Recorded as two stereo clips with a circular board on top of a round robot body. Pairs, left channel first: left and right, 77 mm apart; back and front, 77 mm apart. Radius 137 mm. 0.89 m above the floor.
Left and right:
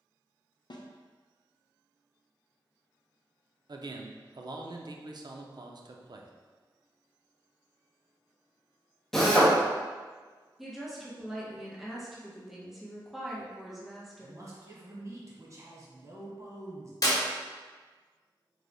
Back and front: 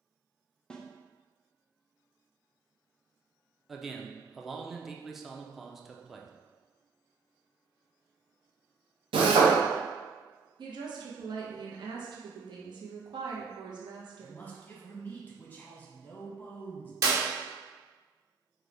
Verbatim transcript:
Again, a long and deeply solemn pause took place. He addressed her politely and asked for the things he required for his master. You must give her meat which has no bones.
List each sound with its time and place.
0.7 s a snare drum: 100° left, 0.5 m
3.7 s a man speaking: 85° right, 0.6 m
9.1 s a drill: 5° left, 0.6 m
10.6 s a woman speaking: straight ahead, 0.7 m
14.2 s a man speaking: 120° right, 1.2 m
17.0 s a clap: 45° left, 0.9 m